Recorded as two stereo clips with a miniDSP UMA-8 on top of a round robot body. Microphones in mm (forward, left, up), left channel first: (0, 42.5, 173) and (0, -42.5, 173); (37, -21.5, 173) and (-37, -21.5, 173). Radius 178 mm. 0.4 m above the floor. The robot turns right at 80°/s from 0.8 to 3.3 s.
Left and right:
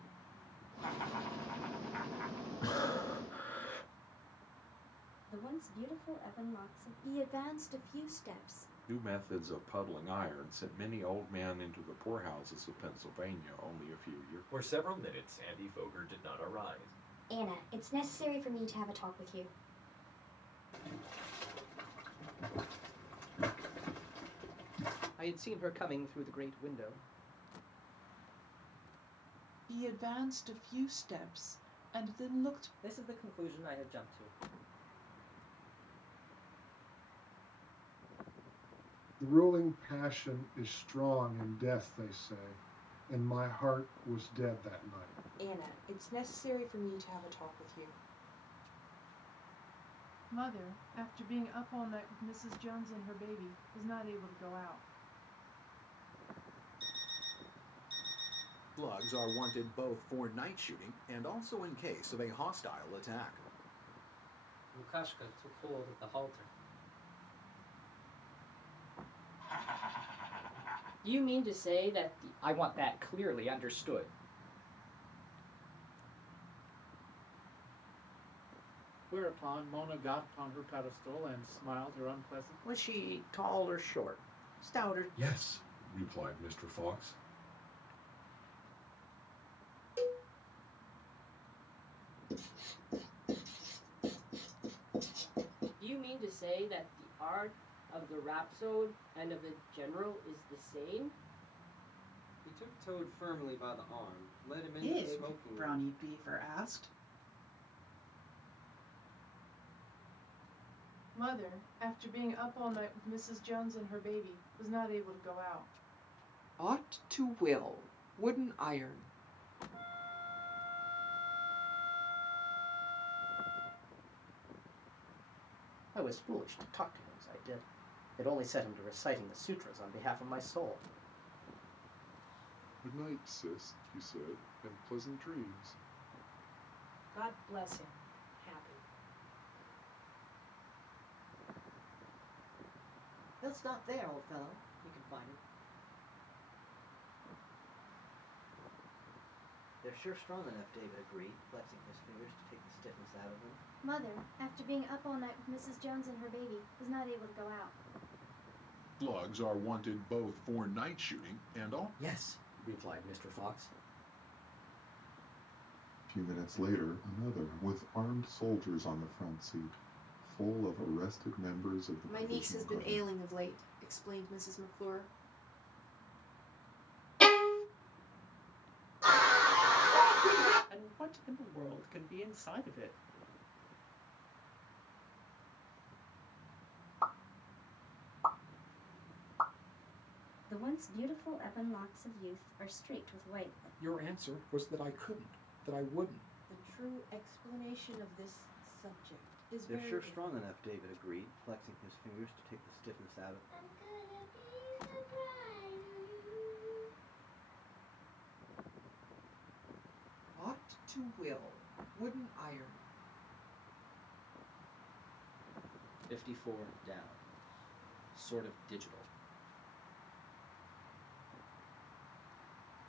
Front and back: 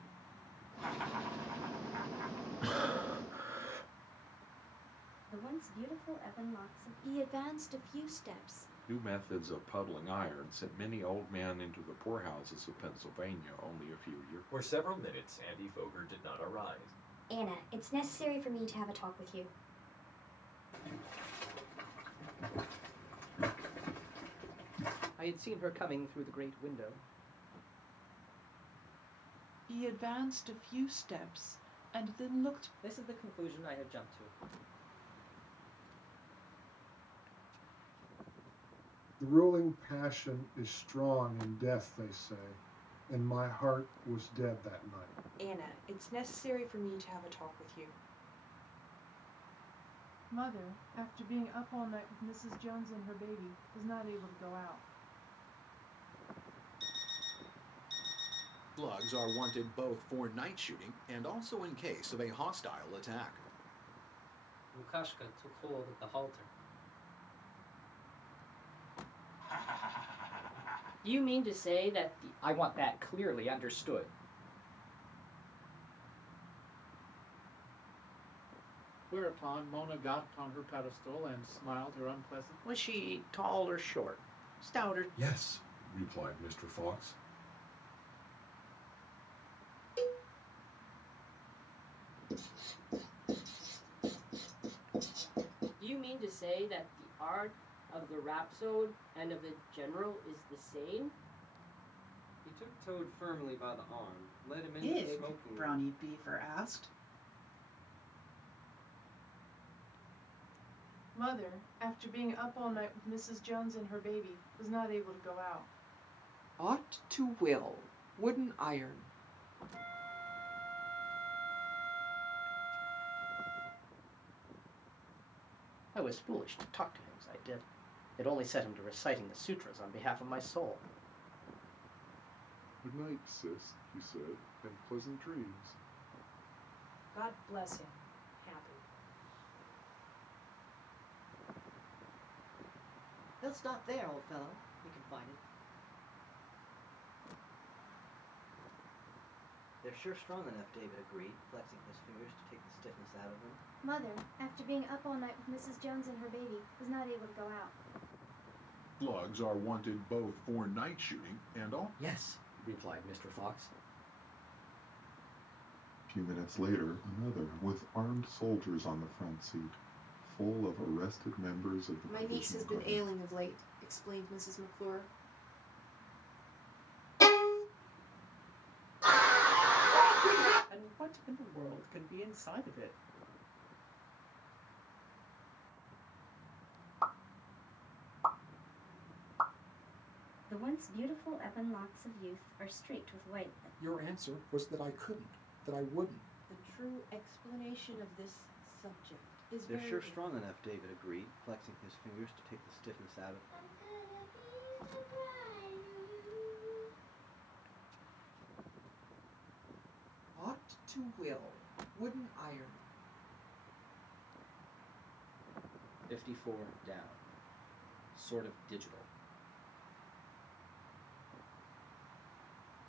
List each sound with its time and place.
0.8 s laughter: 90° left, 1.4 m; by 2.5 s 135° right, 1.4 m
2.6 s breathing: 90° left, 0.7 m; by 3.9 s 145° left, 0.7 m
5.3 s a woman speaking: 65° left, 1.6 m
7.0 s a woman speaking: 105° left, 0.9 m
8.9 s a man speaking: 55° right, 1.0 m
14.5 s a man speaking: 30° right, 1.4 m
17.3 s a woman speaking: 100° right, 1.8 m
20.7 s boiling: 45° left, 1.5 m
25.2 s a man speaking: 155° left, 0.8 m
29.7 s a woman speaking: 110° right, 1.0 m
32.8 s a man speaking: 60° right, 0.9 m
39.2 s a man speaking: 15° left, 2 m
45.4 s a woman speaking: 80° left, 1.0 m
50.3 s a woman speaking: 170° right, 1.4 m
56.8 s an alarm clock: 90° right, 1.5 m
58.8 s a man speaking: 100° left, 0.8 m
64.7 s a man speaking: 90° right, 1.8 m
69.4 s laughter: 25° left, 2.0 m
71.0 s a man speaking: 75° right, 1.1 m
72.4 s a man speaking: 40° right, 0.8 m
79.1 s a man speaking: 50° right, 1.2 m
82.7 s a man speaking: 80° left, 0.9 m
85.2 s a man speaking: 35° right, 1.6 m
90.0 s a cowbell: 50° right, 0.9 m
92.3 s writing: 145° right, 1.1 m
95.8 s a man speaking: 95° right, 1.8 m
102.5 s a man speaking: 55° left, 1.3 m
104.8 s a woman speaking: 95° right, 1.9 m
111.2 s a woman speaking: 85° right, 1.8 m
116.6 s a woman speaking: 145° right, 0.8 m
119.7 s a flute: 80° right, 1.5 m
126.0 s a man speaking: 75° right, 0.9 m
132.8 s a man speaking: 175° left, 0.8 m
137.1 s a woman speaking: 25° right, 1.4 m
143.4 s a man speaking: 100° right, 1.0 m
149.8 s a man speaking: 65° left, 1.3 m
153.8 s a woman speaking: 130° right, 1.3 m
159.0 s a man speaking: 5° right, 0.8 m
162.0 s a man speaking: 130° right, 0.9 m
166.1 s a man speaking: 60° left, 1.7 m
172.1 s a woman speaking: 40° left, 1.5 m
177.2 s a violin: 15° left, 0.5 m
179.0 s a scream: 130° right, 1.1 m
180.7 s a woman speaking: straight behind, 0.9 m
187.0 s a pop: 115° right, 1.2 m
190.5 s a woman speaking: 60° left, 1.8 m
193.8 s a man speaking: 150° right, 1.1 m
196.5 s a woman speaking: 50° right, 1.8 m
199.7 s a man speaking: 115° right, 0.7 m
203.5 s singing: 20° left, 1.9 m
210.4 s a woman speaking: 135° right, 1.8 m
216.1 s a man speaking: 165° left, 1.4 m